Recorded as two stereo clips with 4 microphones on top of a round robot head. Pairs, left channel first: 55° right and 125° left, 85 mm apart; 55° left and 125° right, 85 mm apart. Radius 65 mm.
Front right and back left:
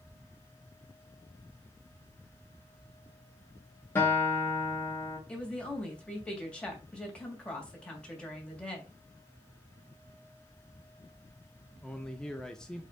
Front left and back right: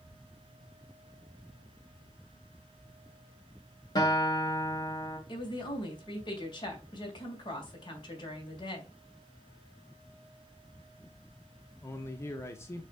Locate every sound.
4.0 s a guitar: 10° left, 3 m
5.3 s a woman speaking: 25° left, 3 m
11.8 s a man speaking: 25° left, 0.8 m